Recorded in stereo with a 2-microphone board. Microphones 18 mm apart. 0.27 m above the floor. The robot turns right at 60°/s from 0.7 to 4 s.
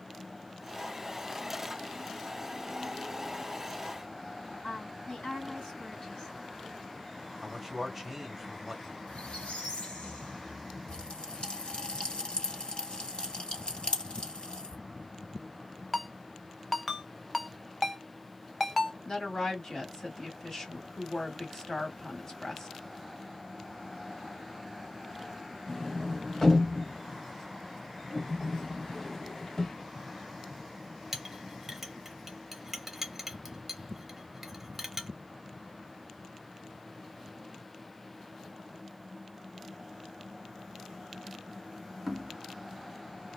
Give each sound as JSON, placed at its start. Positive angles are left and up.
{"t": 4.6, "sound": "a woman speaking", "side_deg": 50, "distance_m": 1.9}
{"t": 7.4, "sound": "a man speaking", "side_deg": 0, "distance_m": 1.3}
{"t": 9.1, "sound": "a squeak", "side_deg": 80, "distance_m": 1.1}
{"t": 10.9, "sound": "a pop", "side_deg": 70, "distance_m": 1.4}
{"t": 15.9, "sound": "a ringtone", "side_deg": 5, "distance_m": 0.6}
{"t": 19.1, "sound": "a woman speaking", "side_deg": 40, "distance_m": 1.4}
{"t": 25.7, "sound": "a sliding door", "side_deg": 30, "distance_m": 0.9}
{"t": 31.1, "sound": "a clink", "side_deg": -15, "distance_m": 0.7}
{"t": 42.1, "sound": "knocking", "side_deg": -15, "distance_m": 0.9}